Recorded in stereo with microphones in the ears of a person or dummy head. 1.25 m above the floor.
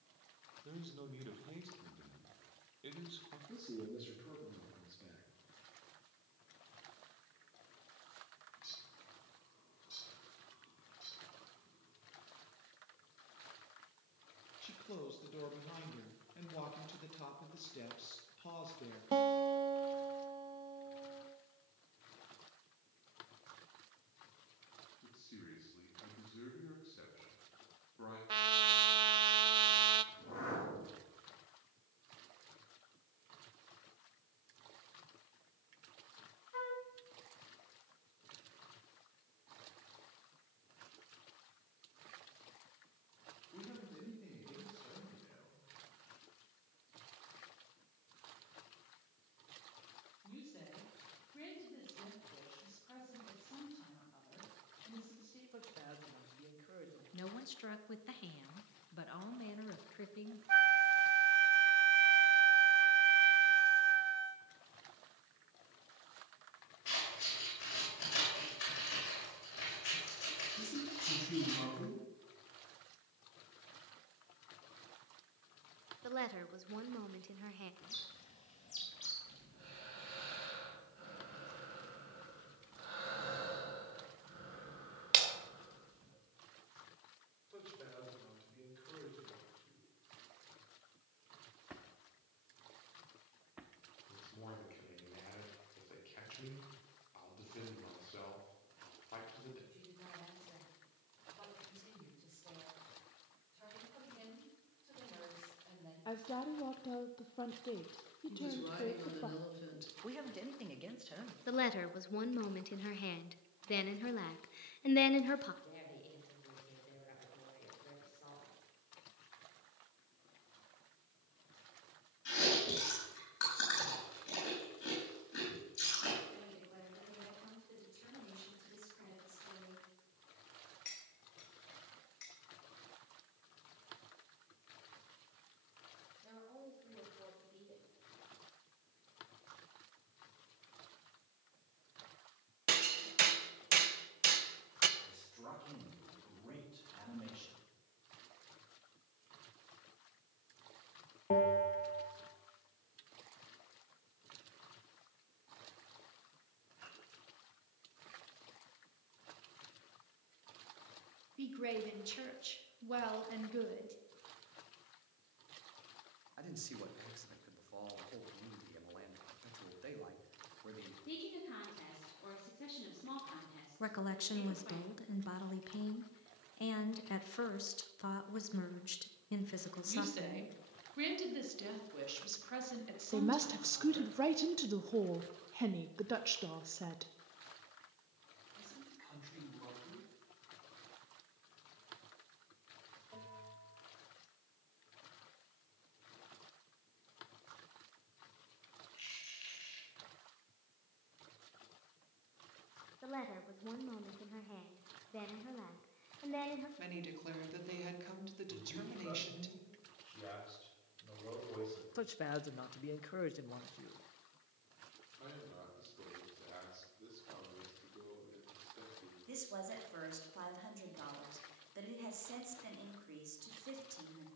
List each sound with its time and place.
0.6 s a man speaking: 30° right (ahead or behind), 1.6 m
3.5 s a man speaking: 5° right (ahead or behind), 3 m
8.6 s a bird: 35° left (ahead or behind), 4 m
14.6 s a man speaking: 40° left (ahead or behind), 1.4 m
19.1 s a guitar: 20° right (ahead or behind), 0.5 m
25.0 s a man speaking: 85° left, 2.5 m
28.3 s a trumpet: 30° right (ahead or behind), 0.6 m
30.1 s a whoosh: 65° left (ahead or behind), 5.5 m
36.5 s a flute: 65° left (ahead or behind), 1.1 m
43.5 s a man speaking: 5° left (ahead or behind), 3 m
50.2 s a woman speaking: 15° left (ahead or behind), 3 m
55.5 s a man speaking: 40° right (ahead or behind), 1.9 m
57.1 s a woman speaking: 75° left (ahead or behind), 1.1 m
60.5 s a flute: 55° right (ahead or behind), 1.0 m
66.8 s scissors: 65° left (ahead or behind), 6.5 m
70.6 s a man speaking: 55° left (ahead or behind), 6.5 m
76.0 s a woman speaking: 75° right (ahead or behind), 0.8 m
77.8 s a bird: 35° left (ahead or behind), 1.0 m
79.2 s breathing: 80° right, 7 m
85.1 s breaking glass: 45° right (ahead or behind), 2.5 m
87.5 s a man speaking: 5° right (ahead or behind), 5.5 m
91.7 s a drawer: 5° right (ahead or behind), 0.8 m
94.1 s a man speaking: 40° left (ahead or behind), 3 m
99.7 s a woman speaking: 15° right (ahead or behind), 6.5 m
106.0 s a woman speaking: 20° left (ahead or behind), 0.6 m
108.3 s a woman speaking: 80° left, 3 m
110.0 s a man speaking: 5° right (ahead or behind), 1.6 m
111.5 s a woman speaking: 45° left (ahead or behind), 0.6 m
115.6 s a woman speaking: 50° left (ahead or behind), 3.5 m
122.2 s chewing: 60° left (ahead or behind), 6.5 m
126.3 s a woman speaking: 50° right (ahead or behind), 5 m
130.8 s cutlery clinking: 50° left (ahead or behind), 1.7 m
136.2 s a woman speaking: 15° right (ahead or behind), 7.5 m
142.7 s hammering: 45° right (ahead or behind), 0.8 m
145.0 s a man speaking: 20° right (ahead or behind), 7 m
151.3 s a bell: 40° left (ahead or behind), 1.7 m
156.8 s a piano: 5° right (ahead or behind), 7.5 m
161.4 s a woman speaking: 65° right (ahead or behind), 2 m
166.4 s a man speaking: 65° right (ahead or behind), 1.8 m
171.1 s a woman speaking: 60° left (ahead or behind), 3 m
173.8 s a woman speaking: 60° left (ahead or behind), 1.0 m
179.9 s a woman speaking: 70° right (ahead or behind), 3 m
183.1 s a woman speaking: 20° right (ahead or behind), 0.6 m
188.6 s a man speaking: 10° right (ahead or behind), 8 m
193.1 s a bell: 15° right (ahead or behind), 6 m
198.9 s keys jangling: 30° left (ahead or behind), 3 m
203.0 s a woman speaking: 10° left (ahead or behind), 1.1 m
206.8 s a woman speaking: 60° right (ahead or behind), 2.5 m
208.5 s a man speaking: 5° left (ahead or behind), 7 m
211.9 s a man speaking: 55° left (ahead or behind), 0.5 m
215.2 s a man speaking: 40° right (ahead or behind), 3 m
219.3 s a woman speaking: 55° right (ahead or behind), 2.5 m